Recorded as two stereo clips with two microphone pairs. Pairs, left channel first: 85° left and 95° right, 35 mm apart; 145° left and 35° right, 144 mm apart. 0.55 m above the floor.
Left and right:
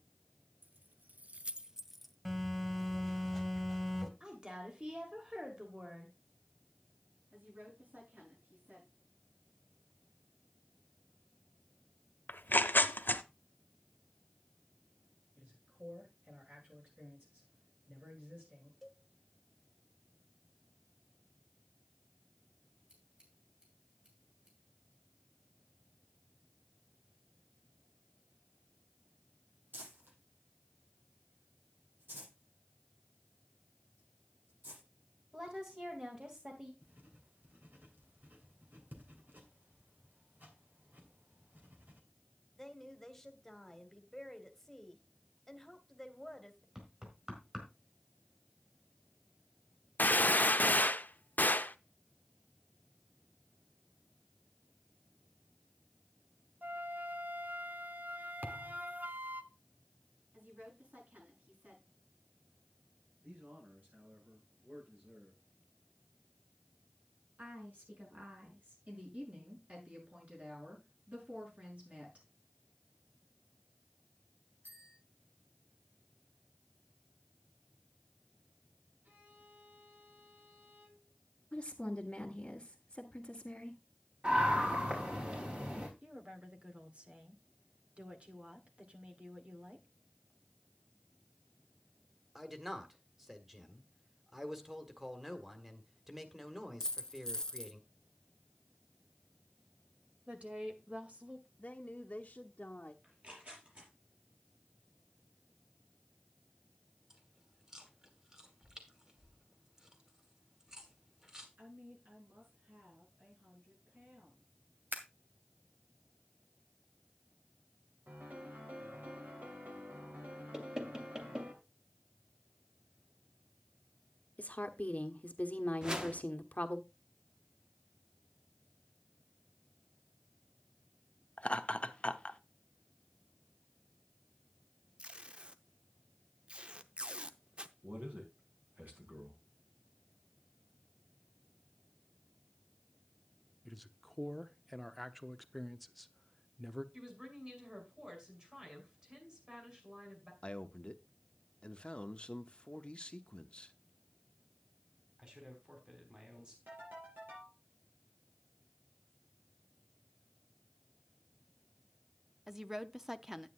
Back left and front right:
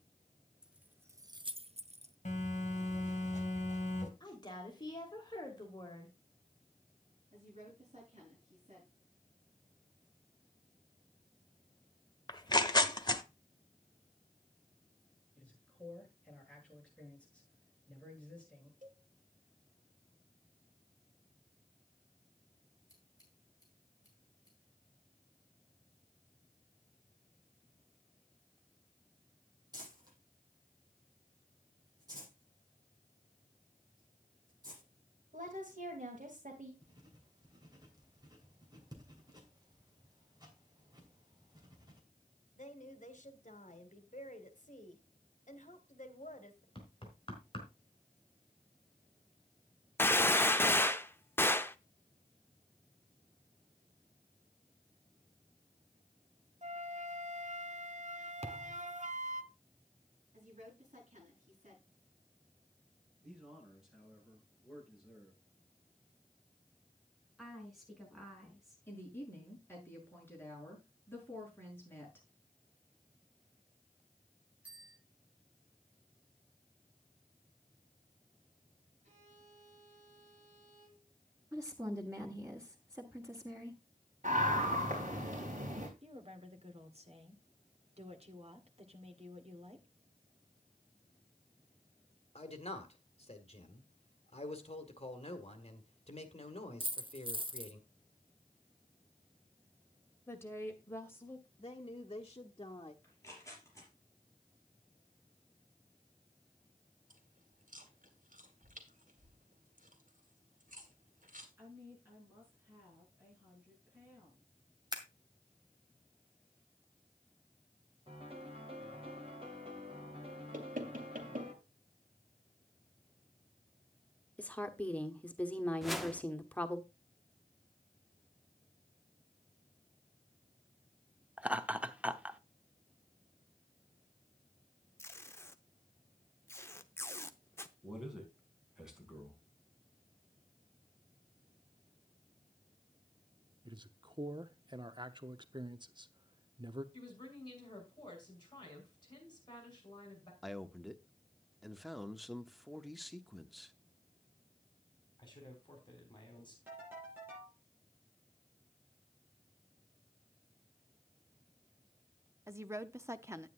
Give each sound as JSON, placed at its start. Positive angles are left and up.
{"t": 0.6, "sound": "keys jangling", "azimuth_deg": -115, "distance_m": 0.9}
{"t": 2.2, "sound": "a phone buzzing", "azimuth_deg": 180, "distance_m": 2.0}
{"t": 4.2, "sound": "a woman speaking", "azimuth_deg": -155, "distance_m": 3.0}
{"t": 7.3, "sound": "a woman speaking", "azimuth_deg": -75, "distance_m": 7.0}
{"t": 12.3, "sound": "tearing paper", "azimuth_deg": 85, "distance_m": 0.8}
{"t": 15.3, "sound": "a man speaking", "azimuth_deg": -130, "distance_m": 8.0}
{"t": 18.8, "sound": "a cowbell", "azimuth_deg": -15, "distance_m": 1.9}
{"t": 22.9, "sound": "scissors", "azimuth_deg": -150, "distance_m": 7.0}
{"t": 29.7, "sound": "crumpling", "azimuth_deg": -95, "distance_m": 7.5}
{"t": 35.3, "sound": "a woman speaking", "azimuth_deg": -50, "distance_m": 2.5}
{"t": 36.8, "sound": "writing", "azimuth_deg": -95, "distance_m": 3.0}
{"t": 42.6, "sound": "a woman speaking", "azimuth_deg": 165, "distance_m": 1.6}
{"t": 46.8, "sound": "knocking", "azimuth_deg": -160, "distance_m": 4.5}
{"t": 50.0, "sound": "a gunshot", "azimuth_deg": 70, "distance_m": 0.5}
{"t": 56.6, "sound": "a flute", "azimuth_deg": -65, "distance_m": 0.9}
{"t": 58.4, "sound": "a thud", "azimuth_deg": -75, "distance_m": 1.5}
{"t": 60.3, "sound": "a woman speaking", "azimuth_deg": -70, "distance_m": 6.5}
{"t": 63.2, "sound": "a man speaking", "azimuth_deg": -120, "distance_m": 8.0}
{"t": 67.4, "sound": "a woman speaking", "azimuth_deg": -125, "distance_m": 6.5}
{"t": 68.9, "sound": "a woman speaking", "azimuth_deg": -140, "distance_m": 6.5}
{"t": 74.6, "sound": "a bell", "azimuth_deg": -115, "distance_m": 8.0}
{"t": 79.0, "sound": "a violin", "azimuth_deg": -75, "distance_m": 5.0}
{"t": 81.5, "sound": "a woman speaking", "azimuth_deg": 30, "distance_m": 1.7}
{"t": 84.2, "sound": "a scream", "azimuth_deg": -60, "distance_m": 4.0}
{"t": 86.0, "sound": "a woman speaking", "azimuth_deg": -60, "distance_m": 2.0}
{"t": 92.3, "sound": "a man speaking", "azimuth_deg": -175, "distance_m": 1.8}
{"t": 96.8, "sound": "a dropped coin", "azimuth_deg": 15, "distance_m": 1.1}
{"t": 100.3, "sound": "a woman speaking", "azimuth_deg": -140, "distance_m": 2.5}
{"t": 101.6, "sound": "a woman speaking", "azimuth_deg": 110, "distance_m": 1.0}
{"t": 103.0, "sound": "tearing paper", "azimuth_deg": -145, "distance_m": 5.0}
{"t": 107.1, "sound": "chewing", "azimuth_deg": -25, "distance_m": 2.5}
{"t": 111.6, "sound": "a woman speaking", "azimuth_deg": -110, "distance_m": 7.0}
{"t": 114.9, "sound": "scissors", "azimuth_deg": -90, "distance_m": 2.0}
{"t": 118.1, "sound": "a piano", "azimuth_deg": -80, "distance_m": 2.5}
{"t": 120.5, "sound": "knocking", "azimuth_deg": -30, "distance_m": 2.0}
{"t": 124.4, "sound": "a woman speaking", "azimuth_deg": 65, "distance_m": 1.2}
{"t": 125.8, "sound": "a whoosh", "azimuth_deg": -120, "distance_m": 1.0}
{"t": 131.4, "sound": "laughter", "azimuth_deg": 45, "distance_m": 0.9}
{"t": 135.0, "sound": "tape being pulled", "azimuth_deg": -145, "distance_m": 0.7}
{"t": 137.8, "sound": "a man speaking", "azimuth_deg": -120, "distance_m": 4.5}
{"t": 143.7, "sound": "a man speaking", "azimuth_deg": -10, "distance_m": 0.8}
{"t": 146.9, "sound": "a woman speaking", "azimuth_deg": -155, "distance_m": 5.5}
{"t": 150.4, "sound": "a man speaking", "azimuth_deg": 55, "distance_m": 0.8}
{"t": 155.2, "sound": "a man speaking", "azimuth_deg": -155, "distance_m": 3.5}
{"t": 156.7, "sound": "a ringtone", "azimuth_deg": -110, "distance_m": 7.5}
{"t": 162.5, "sound": "a woman speaking", "azimuth_deg": -50, "distance_m": 0.6}